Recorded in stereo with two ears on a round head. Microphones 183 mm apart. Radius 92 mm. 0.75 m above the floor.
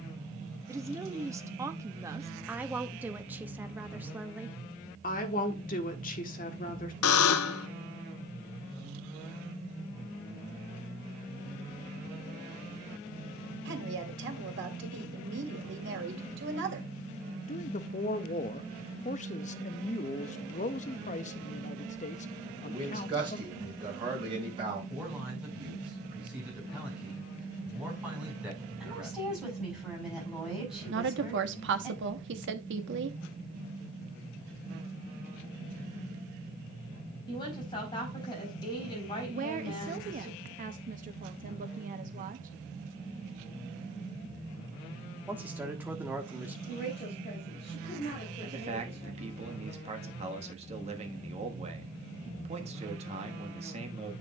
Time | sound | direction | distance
0.7 | a woman speaking | 15° right (ahead or behind) | 0.6 m
2.5 | a woman speaking | 10° right (ahead or behind) | 0.6 m
5.0 | a woman speaking | 40° left (ahead or behind) | 1.4 m
7.0 | a buzzer | 80° left | 0.5 m
13.7 | a woman speaking | 60° right (ahead or behind) | 2.5 m
17.5 | a man speaking | 35° left (ahead or behind) | 0.5 m
22.6 | a man speaking | 25° right (ahead or behind) | 5.5 m
24.9 | a man speaking | 5° right (ahead or behind) | 5.5 m
28.8 | a woman speaking | 5° right (ahead or behind) | 7 m
30.9 | a woman speaking | 60° right (ahead or behind) | 1.1 m
37.3 | a woman speaking | 20° left (ahead or behind) | 4.5 m
39.3 | a woman speaking | 40° right (ahead or behind) | 0.7 m
45.3 | a man speaking | 10° right (ahead or behind) | 1.5 m
46.7 | a woman speaking | 30° left (ahead or behind) | 4 m
48.4 | a man speaking | 30° right (ahead or behind) | 1.4 m